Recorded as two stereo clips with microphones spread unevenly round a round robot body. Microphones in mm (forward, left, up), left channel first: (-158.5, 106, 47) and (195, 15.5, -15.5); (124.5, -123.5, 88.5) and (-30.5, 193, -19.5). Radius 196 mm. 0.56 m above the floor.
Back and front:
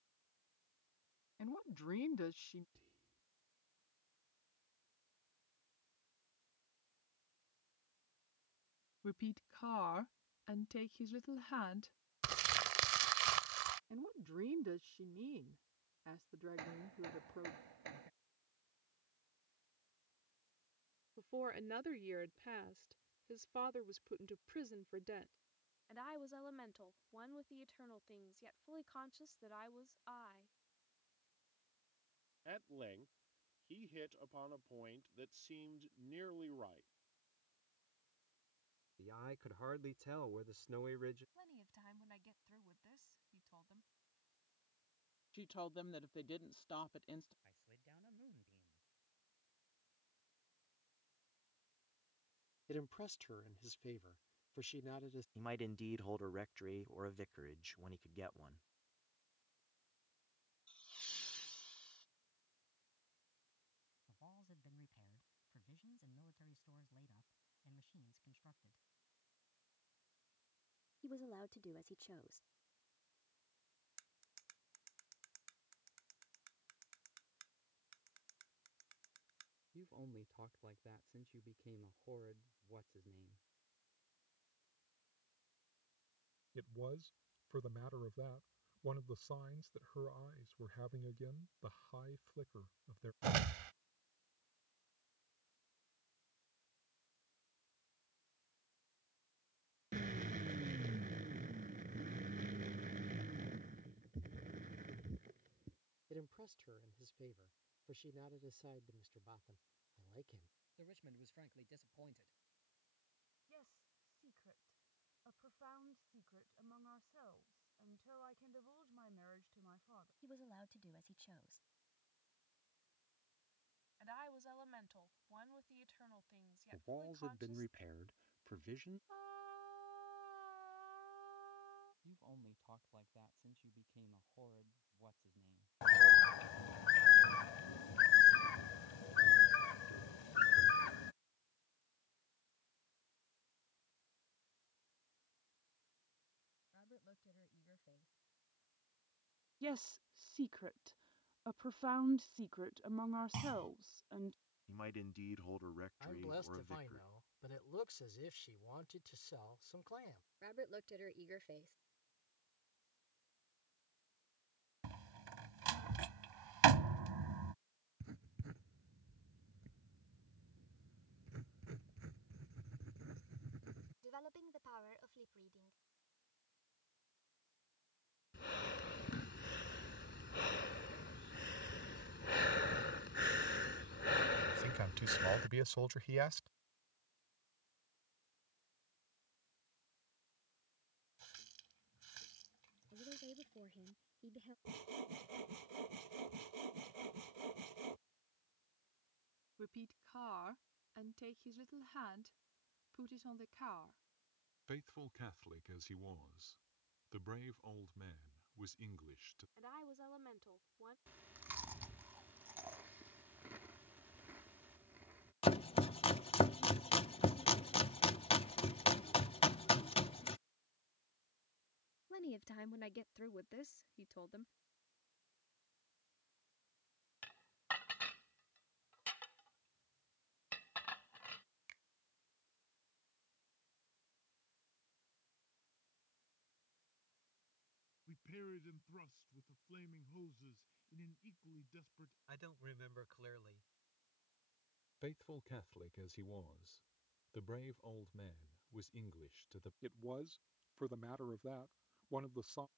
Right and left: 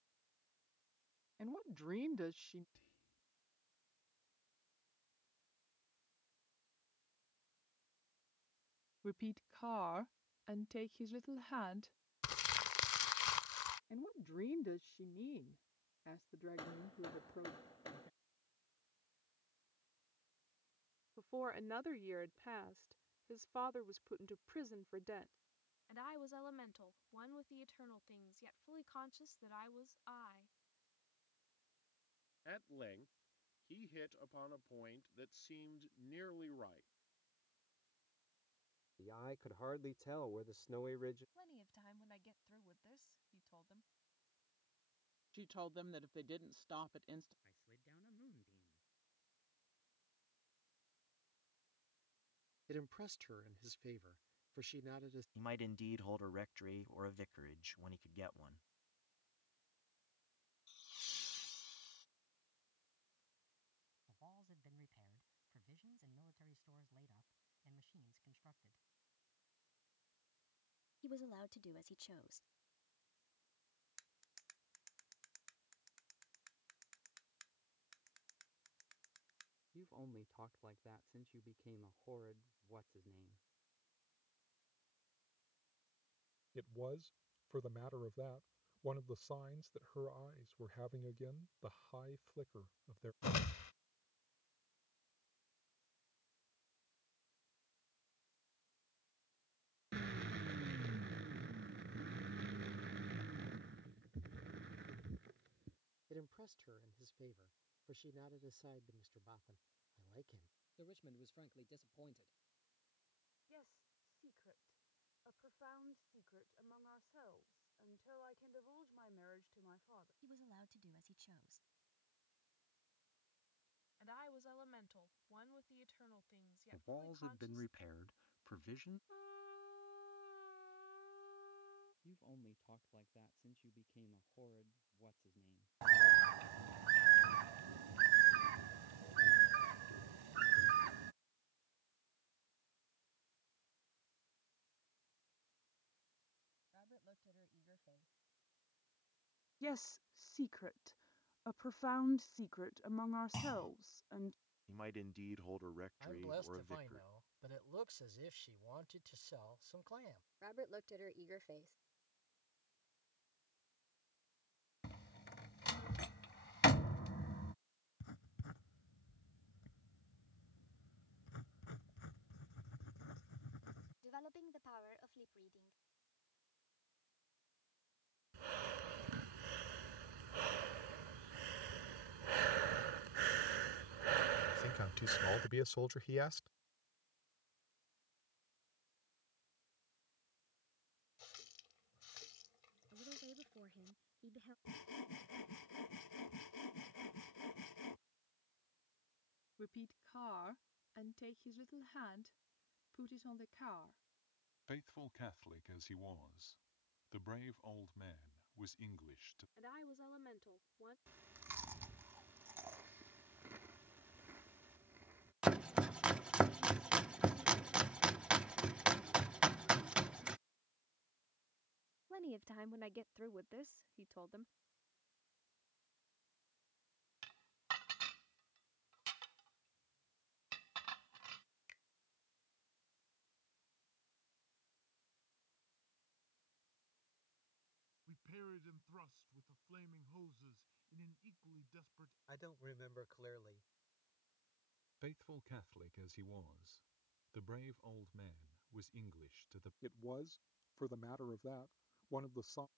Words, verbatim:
And what dream does she Repeat car and take his little hand. And what dream does she mean? Asked the dragoon who had approached. Before another year had passed, his father was put into prison for debt. And I was elemental, one with the eternal things, yet fully conscious that I was I. At length he hit upon a point that seemed nearly right. The eye could hardly tell where the snowy ridge... Plenty of time when I get through with this, he told them. She told them that if they didn't stop it instantly... I slid down a moonbeam. It impressed her in his favor, for she nodded as... He might indeed hold a rectory or a vicarage when he could get one. The walls had been repaired, provisions and military stores laid up, and machines constructed. He was allowed to do as he chose. You've only talked like that since you became a horrid what's-his-name. It was, for the matter of that, one of the signs that her eyes were having again the high flicker of their... It impressed her in his favor, for she nodded aside to Mister Boffin. I like him. Sir Richmond was frankly disappointed. Yes, secret. A profound secret among ourselves, until I can divulge my marriage to my father. He was allowed to do as he chose. And I was elemental, one with the eternal things, yet the walls had been repaired, provision... You've only talked like that since you became a horrid what's-his-name. Robert looked at her eager face. Yes, secret. A profound secret among ourselves, and... He might indeed hold a rectory. I'm blessed if I know, but it looks as if she wanted to sell some clams. Robert looked at her eager face. Developing the power of lip reading. Think I'm too small to be a soldier, he asked. A little way before him, he beheld... Repeat car, and take his little hand, put it on the car. Faithful Catholic as he was, the brave old man was English to... And I was elemental, one... Plenty of time when I get through with this, he told them. We parried and thrust with the flaming hoses in an equally desperate... I don't remember clearly. Faithful Catholic as he was, the brave old man was English to the... It was, for the matter of that, one of the songs...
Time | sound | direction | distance
1.4 | a woman speaking | 175° left | ?
2.8 | whispering | 80° right | ?
9.0 | a woman speaking | 165° left | ?
12.2 | crumpling | 30° right | ?
13.9 | a woman speaking | 5° left | ?
16.6 | hammering | 15° left | ?
21.2 | a woman speaking | 45° left | ?
25.9 | a woman speaking | 90° right | ?
32.5 | a man speaking | 5° left | ?
39.0 | a man speaking | 25° left | ?
41.4 | a woman speaking | 15° left | ?
45.3 | a woman speaking | 85° left | ?
47.4 | a man speaking | 5° right | ?
52.7 | a man speaking | 90° left | ?
55.4 | a man speaking | 95° right | ?
60.7 | laughter | 95° right | ?
64.1 | a man speaking | 120° left | ?
71.0 | a woman speaking | 100° right | ?
74.0 | cutlery clinking | 30° left | ?
79.7 | a man speaking | 40° left | ?
86.5 | a man speaking | 35° left | ?
93.2 | a whoosh | 20° right | ?
99.9 | a drill | 55° left | ?
106.1 | a man speaking | 55° left | ?
110.8 | a man speaking | 10° left | ?
113.5 | a woman speaking | 55° right | ?
120.2 | a woman speaking | 80° left | ?
124.0 | a woman speaking | 25° right | ?
126.7 | a man speaking | 30° right | ?
129.1 | a trumpet | 5° right | ?
132.0 | a man speaking | 5° left | ?
135.8 | a bird | 145° left | ?
146.7 | a woman speaking | 120° left | ?
149.6 | a woman speaking | 35° left | ?
153.3 | a clunk | 20° left | ?
154.7 | a man speaking | 175° left | ?
156.0 | a man speaking | 125° left | ?
160.4 | a woman speaking | 45° left | ?
164.8 | a door slam | straight ahead | ?
168.0 | writing | 75° right | ?
174.0 | a woman speaking | 45° right | ?
178.3 | breathing | 105° left | ?
184.5 | a man speaking | 5° right | ?
191.2 | a running tap | 70° right | ?
192.9 | a woman speaking | 55° left | ?
194.7 | sawing | 35° right | ?
199.6 | a woman speaking | straight ahead | ?
204.7 | a man speaking | 45° right | ?
209.6 | a woman speaking | straight ahead | ?
211.1 | chewing | 55° left | ?
215.4 | chopping | 90° left | ?
222.1 | a woman speaking | 120° left | ?
227.2 | dishes clattering | 80° left | ?
231.7 | a finger snap | 10° left | ?
238.1 | a man speaking | 100° left | ?
242.3 | a man speaking | 25° left | ?
245.0 | a man speaking | 90° left | ?
249.8 | a man speaking | 45° left | ?